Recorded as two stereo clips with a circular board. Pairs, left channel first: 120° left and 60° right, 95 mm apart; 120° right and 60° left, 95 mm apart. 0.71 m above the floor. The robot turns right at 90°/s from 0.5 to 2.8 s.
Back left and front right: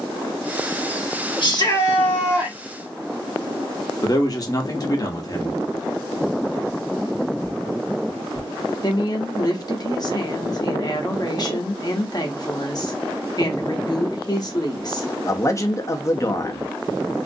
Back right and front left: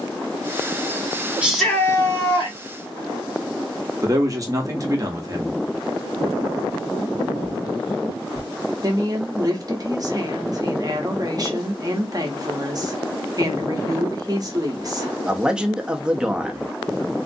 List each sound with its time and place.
1.4 s a shout: 135° left, 1.1 m; by 2.6 s 120° right, 1.1 m
4.0 s a man speaking: 95° left, 0.7 m
7.4 s a whoosh: 175° right, 1.7 m
8.8 s a woman speaking: 95° left, 0.8 m
15.3 s a man speaking: 135° left, 0.5 m